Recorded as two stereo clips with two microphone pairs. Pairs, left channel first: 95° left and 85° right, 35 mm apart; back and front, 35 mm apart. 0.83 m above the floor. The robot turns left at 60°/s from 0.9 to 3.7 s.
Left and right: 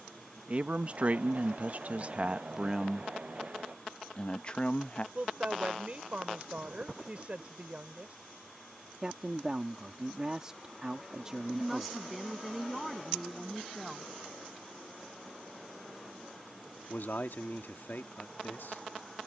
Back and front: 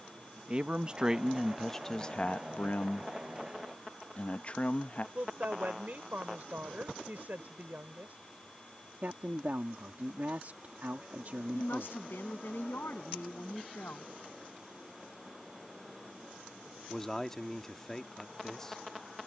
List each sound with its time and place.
0.5 s a man speaking: 50° right; by 5.0 s 140° left
5.2 s a woman speaking: 35° right
9.0 s a man speaking: 20° right
11.5 s a woman speaking: 175° right
16.9 s a man speaking: 100° left